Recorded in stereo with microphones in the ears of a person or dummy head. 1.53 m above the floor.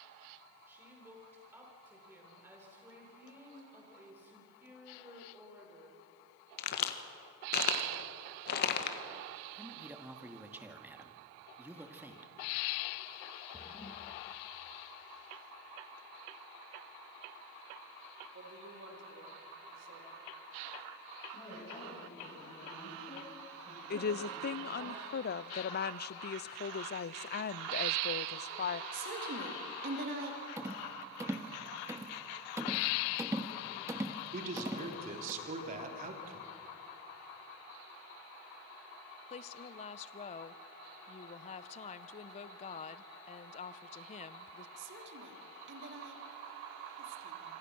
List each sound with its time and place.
0.7 s a woman speaking: 10° right (ahead or behind), 6 m
6.6 s a crack: 55° left (ahead or behind), 1.9 m
9.6 s a man speaking: 10° right (ahead or behind), 2 m
13.5 s a splash: 15° left (ahead or behind), 2 m
18.3 s a woman speaking: 70° right (ahead or behind), 5.5 m
21.3 s a woman speaking: 20° left (ahead or behind), 9 m
23.9 s a woman speaking: 45° left (ahead or behind), 0.6 m
28.9 s a woman speaking: 55° right (ahead or behind), 2.5 m
30.6 s a rattle: 15° right (ahead or behind), 1.4 m
34.3 s a man speaking: 45° right (ahead or behind), 3 m
39.3 s a woman speaking: 35° left (ahead or behind), 0.8 m
44.8 s a woman speaking: 65° right (ahead or behind), 3.5 m